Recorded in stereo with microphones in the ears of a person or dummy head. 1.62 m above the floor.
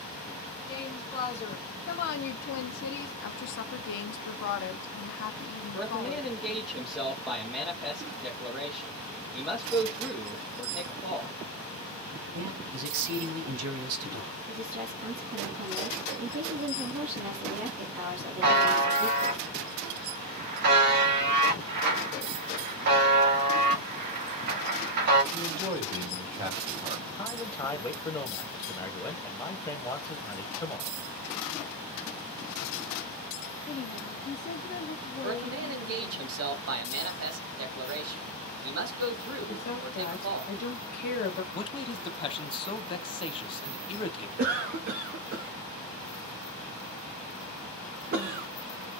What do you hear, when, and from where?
0.7 s a woman speaking: 25° left (ahead or behind), 1.3 m; by 3.1 s 50° left (ahead or behind), 0.6 m
3.2 s a woman speaking: 55° left (ahead or behind), 0.6 m
5.7 s a man speaking: centre (ahead or behind), 1.1 m
12.3 s a man speaking: 80° right, 1.6 m
14.5 s a woman speaking: 35° right (ahead or behind), 0.8 m
18.4 s a buzzer: 55° right (ahead or behind), 1.9 m
25.3 s a man speaking: 25° right (ahead or behind), 1.8 m
27.1 s a man speaking: 20° left (ahead or behind), 0.7 m
33.7 s a woman speaking: 40° left (ahead or behind), 0.5 m
35.2 s a man speaking: 70° right (ahead or behind), 1.5 m
39.5 s a woman speaking: 45° left (ahead or behind), 1.5 m
41.5 s a man speaking: 30° left (ahead or behind), 0.7 m
44.4 s a cough: 45° right (ahead or behind), 0.6 m